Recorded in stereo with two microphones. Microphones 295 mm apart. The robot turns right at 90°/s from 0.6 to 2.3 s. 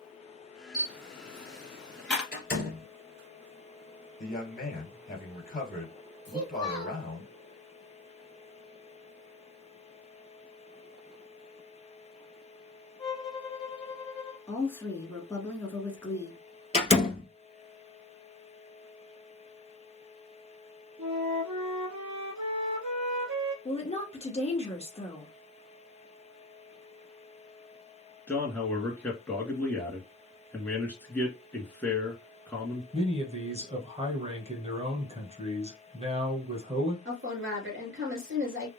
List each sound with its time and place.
0.7 s a camera shutter: 30° left (ahead or behind), 1.8 m; by 2.2 s 5° right (ahead or behind), 1.8 m
2.3 s a door slam: 35° left (ahead or behind), 1.4 m
4.2 s a man speaking: 30° left (ahead or behind), 1.7 m
6.2 s a child speaking: 60° right (ahead or behind), 2 m
13.0 s a violin: 15° left (ahead or behind), 1.4 m
14.5 s a woman speaking: 10° left (ahead or behind), 1.1 m
16.7 s a door slam: 25° left (ahead or behind), 0.9 m
21.0 s a flute: 75° right (ahead or behind), 0.7 m
23.6 s a woman speaking: 20° left (ahead or behind), 1.4 m
28.3 s a man speaking: 5° left (ahead or behind), 1.7 m
32.9 s a man speaking: 20° right (ahead or behind), 1.3 m
37.0 s a woman speaking: 45° right (ahead or behind), 2 m